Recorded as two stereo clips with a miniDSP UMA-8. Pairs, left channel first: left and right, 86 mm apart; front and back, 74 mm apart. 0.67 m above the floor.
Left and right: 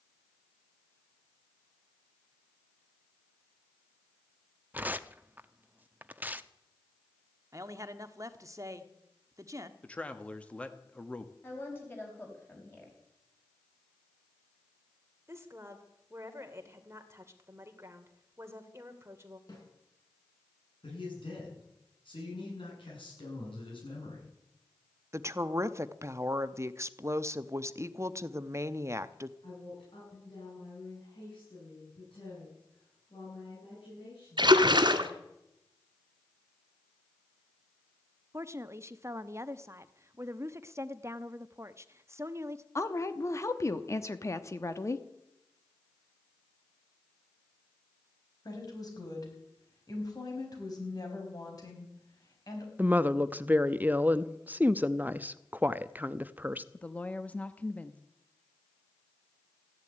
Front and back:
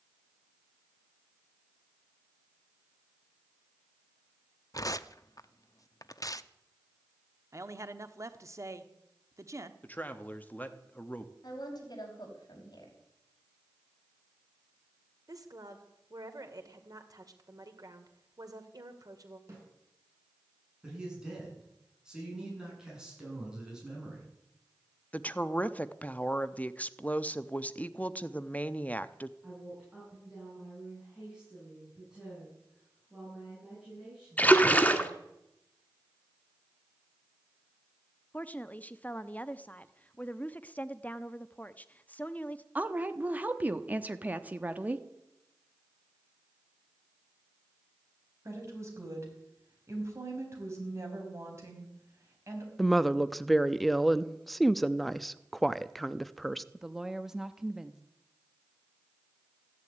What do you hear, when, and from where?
4.7 s tearing paper: 25° right, 0.6 m
7.5 s a man speaking: 135° right, 1.1 m
9.8 s a man speaking: 35° left, 1.2 m
11.4 s a woman speaking: 25° left, 5 m
15.3 s a woman speaking: 145° right, 2 m
19.5 s a snare drum: 125° left, 8.5 m
20.8 s a man speaking: 100° left, 8.5 m
25.1 s a woman speaking: 55° right, 0.7 m
29.4 s a woman speaking: 100° left, 8.5 m
34.4 s a splash: 70° right, 1.4 m
38.3 s a woman speaking: 55° right, 0.8 m
42.8 s a woman speaking: 120° left, 1.0 m
48.5 s a woman speaking: 130° left, 5 m
52.8 s a woman speaking: 85° right, 0.5 m
56.7 s a woman speaking: 110° left, 0.7 m